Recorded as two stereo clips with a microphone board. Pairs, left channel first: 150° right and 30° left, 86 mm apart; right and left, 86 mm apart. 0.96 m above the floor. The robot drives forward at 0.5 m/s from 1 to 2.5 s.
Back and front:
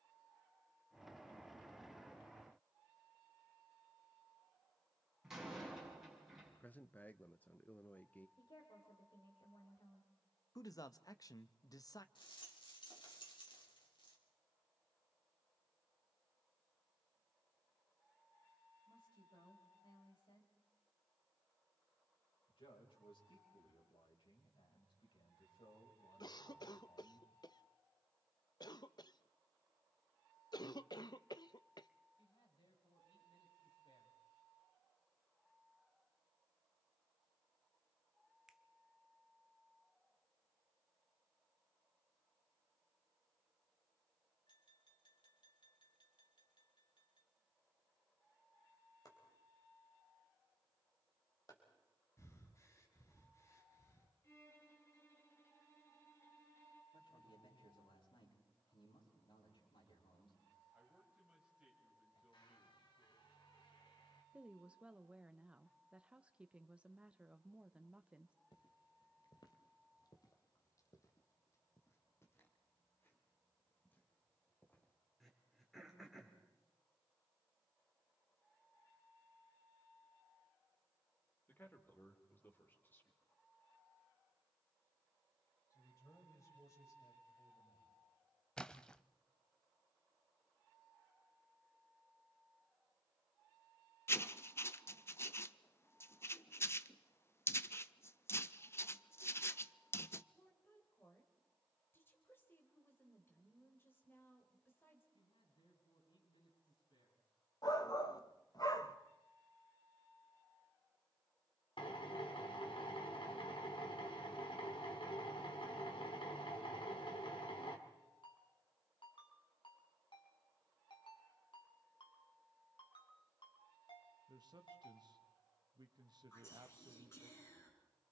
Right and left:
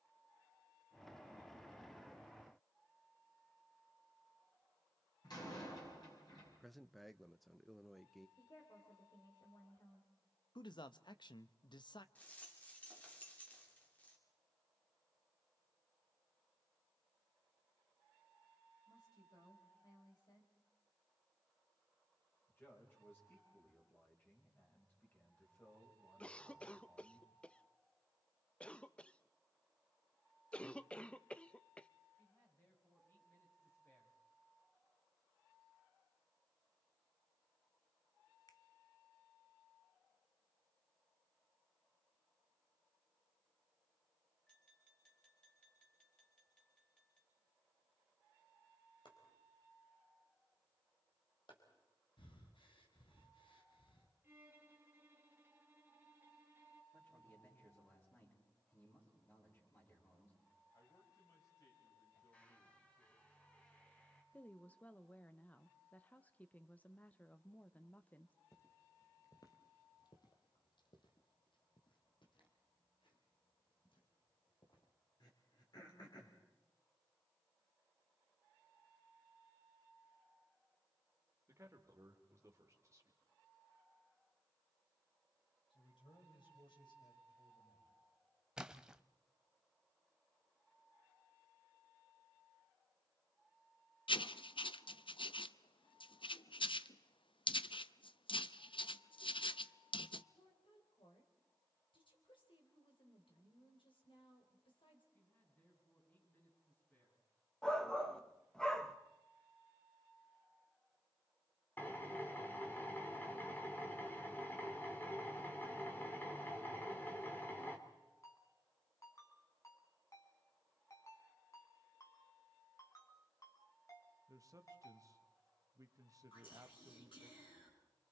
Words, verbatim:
Present bag limits on Illinois Gate. Be careful, said the Phoenix in warning tones. Kutuzov's action decided. Must you go? Naomi said. The judge was equally obliging and began to throw one on. He had therefore eight minutes to spare. Such are the adventures of last night, and you must acknowledge, my dear Holmes. I worked in my stateroom until noon, sir. Billy was well aware now that housekeeping was a matter of more than muffins. The caterpillar was the first to speak. To return his horse's head toward the man. Lord Buncourt, did you perceive who was in the dining room just now, besides... He had therefore eight minutes to spare. Their substance we consider absolutely...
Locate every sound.
5.2 s a door slam: 55° right, 8 m
6.6 s a man speaking: 175° right, 0.6 m
8.4 s a woman speaking: 130° right, 4 m
10.6 s a man speaking: 110° right, 0.8 m
12.2 s a rattle: 165° right, 3 m
18.9 s a woman speaking: 130° right, 5 m
22.5 s a man speaking: 155° right, 5 m
26.2 s a cough: 165° right, 0.7 m
32.2 s a man speaking: 150° right, 4.5 m
38.5 s a finger snap: 55° right, 1.0 m
44.5 s tapping: 170° right, 4.5 m
49.0 s chopping: 105° right, 4.5 m
52.2 s breathing: 95° right, 2.5 m
54.2 s a violin: 155° left, 3 m
56.9 s a man speaking: 150° right, 8 m
60.7 s a man speaking: 50° right, 6 m
62.1 s a squeak: 165° right, 2.5 m
64.3 s a woman speaking: 35° right, 0.8 m
68.5 s footsteps: 145° right, 1.7 m; by 74.9 s 80° right, 4 m
75.2 s throat clearing: 60° right, 4 m
81.5 s a man speaking: 145° left, 2.5 m
85.7 s a man speaking: 100° right, 6 m
88.6 s a splash: 145° left, 0.8 m
94.1 s writing: 90° right, 0.5 m
100.3 s a woman speaking: 85° right, 4 m
105.1 s a man speaking: 155° right, 9 m
107.6 s a shout: 170° right, 1.3 m
111.8 s a drill: 160° right, 2 m
118.2 s a ringtone: 140° right, 3.5 m
124.3 s a man speaking: 45° left, 1.4 m
126.3 s whispering: 95° right, 9 m